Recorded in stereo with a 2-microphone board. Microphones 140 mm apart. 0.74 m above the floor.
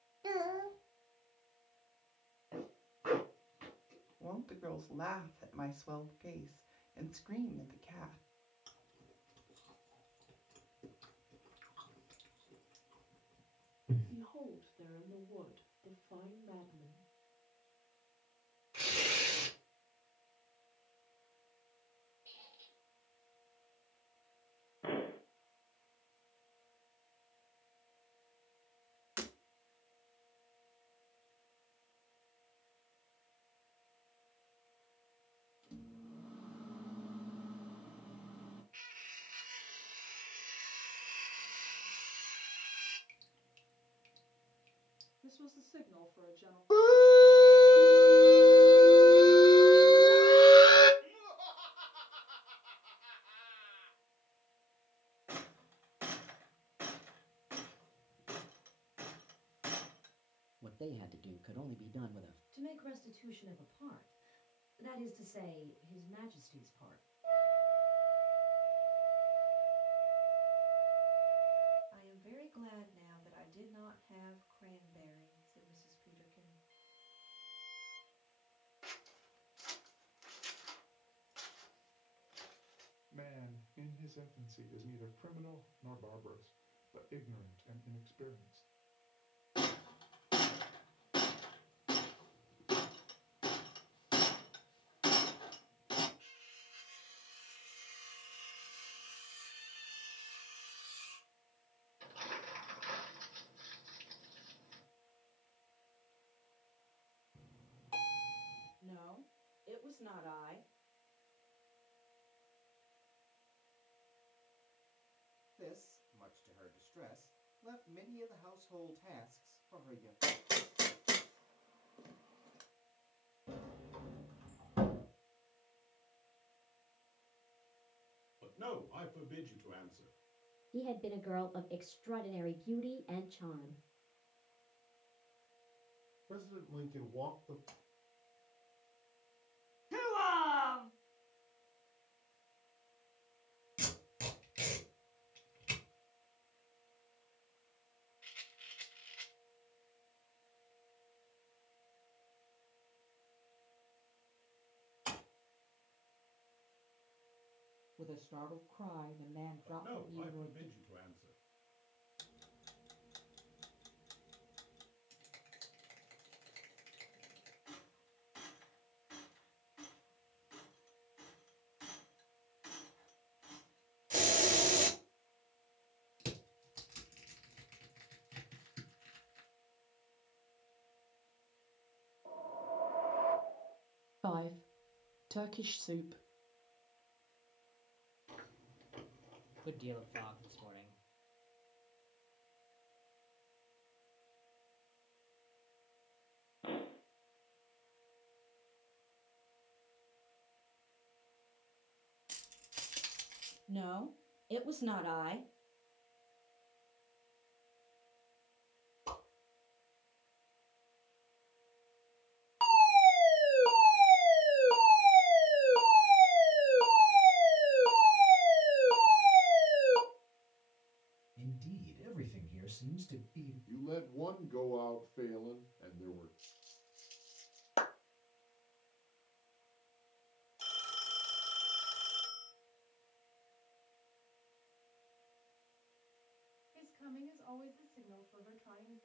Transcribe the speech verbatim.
Won't the girls laugh at my swelled face and scream at the cat? Behold, there in the wood the fine madman. This was the signal for a general... What they had to do could only be done with a... To make restitution of a part. That is to say, His Majesty's part. I am very glad now that I did not have cranberry, said Missus Peterkin. Man, in his infancy, is neither criminal nor barbarous, but ignorant and inexperienced. No, it was not I. This, much to her distress, left many of the household tasks for her young... But no, I forbid you to answer. He had been a girl of extraordinary beauty and charm. President Lincoln walked the... To, um... With a startled cry, the man dropped no, the needle. No, I forbid you to answer. Five. Turkish soup. Good deal of fog this morning. No, it was not I. Indeed, everything here seems to be... You let one go out failing, and there were... His coming is always a signal for her trying...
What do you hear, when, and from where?
0.2 s a child speaking: 30° right (ahead or behind), 0.6 m
2.5 s a zipper: 60° right (ahead or behind), 2.5 m
4.2 s a woman speaking: 5° right (ahead or behind), 1.4 m
8.7 s chewing: 70° right (ahead or behind), 1.9 m
14.1 s a woman speaking: 65° right (ahead or behind), 1.6 m
18.7 s tearing paper: 45° right (ahead or behind), 2.5 m
22.2 s a squeak: 15° right (ahead or behind), 1.2 m
24.8 s a pop: 30° left (ahead or behind), 1.0 m
29.2 s breaking glass: 15° right (ahead or behind), 0.7 m
35.6 s a microwave: 10° right (ahead or behind), 0.9 m
38.7 s cutlery clinking: 70° right (ahead or behind), 0.6 m
43.1 s dripping: 65° right (ahead or behind), 0.8 m
45.2 s a woman speaking: 30° right (ahead or behind), 1.5 m
46.7 s a scream: 30° left (ahead or behind), 0.5 m
51.0 s laughter: 65° right (ahead or behind), 2.5 m
55.3 s a rattle: 15° right (ahead or behind), 0.6 m
60.6 s a man speaking: 40° right (ahead or behind), 0.5 m
62.5 s a woman speaking: 75° right (ahead or behind), 2 m
67.2 s a flute: 65° right (ahead or behind), 0.6 m
71.9 s a woman speaking: 50° right (ahead or behind), 2.5 m
76.7 s a violin: 70° right (ahead or behind), 1.4 m
78.8 s scissors: centre (ahead or behind), 1.0 m
83.1 s a man speaking: 55° right (ahead or behind), 1.3 m
89.5 s a rattle: 35° left (ahead or behind), 0.6 m
96.2 s cutlery clinking: 50° right (ahead or behind), 2.5 m
102.0 s crumpling: 65° right (ahead or behind), 2.5 m
107.3 s a bell: 40° right (ahead or behind), 1.8 m
108.8 s a woman speaking: 65° right (ahead or behind), 2.5 m
115.6 s a man speaking: 20° right (ahead or behind), 1.3 m
120.2 s a gunshot: 30° right (ahead or behind), 0.9 m
123.5 s a sliding door: 45° right (ahead or behind), 1.4 m
128.4 s a man speaking: 65° right (ahead or behind), 2 m
130.7 s a woman speaking: centre (ahead or behind), 1.3 m
136.3 s a man speaking: 40° right (ahead or behind), 2.5 m
137.7 s a splash: 25° right (ahead or behind), 1.2 m
139.9 s a shout: 5° left (ahead or behind), 1.8 m
143.8 s tape being pulled: 75° right (ahead or behind), 1.8 m
148.2 s a rattle: 10° left (ahead or behind), 0.6 m
155.1 s a splash: 65° right (ahead or behind), 2.5 m
158.0 s a woman speaking: 40° right (ahead or behind), 0.6 m
159.7 s a man speaking: 65° right (ahead or behind), 3 m
162.2 s ticking: 25° left (ahead or behind), 0.5 m
165.1 s a finger snap: 45° right (ahead or behind), 2.0 m
167.7 s a rattle: centre (ahead or behind), 1.8 m
174.1 s a hiss: 65° right (ahead or behind), 0.8 m
176.2 s crushing: 75° right (ahead or behind), 2.0 m
182.2 s a whoosh: 80° right, 0.7 m
184.2 s a woman speaking: 35° right (ahead or behind), 0.5 m
188.3 s chewing: 70° right (ahead or behind), 1.6 m
189.6 s a man speaking: 40° right (ahead or behind), 0.6 m
196.6 s a pop: 35° left (ahead or behind), 0.7 m
202.3 s keys jangling: 65° right (ahead or behind), 0.6 m
203.7 s a woman speaking: 45° right (ahead or behind), 0.9 m
209.1 s a whoosh: 65° right (ahead or behind), 2.0 m
212.6 s a fire alarm: 10° left (ahead or behind), 1.4 m
221.4 s a man speaking: 55° right (ahead or behind), 2.5 m
223.7 s a man speaking: 30° left (ahead or behind), 0.9 m
226.4 s crumpling: 80° right, 2.5 m
227.8 s a clap: 50° left (ahead or behind), 0.5 m
230.6 s a phone ringing: 50° left (ahead or behind), 1.1 m
236.7 s a woman speaking: 70° right (ahead or behind), 3 m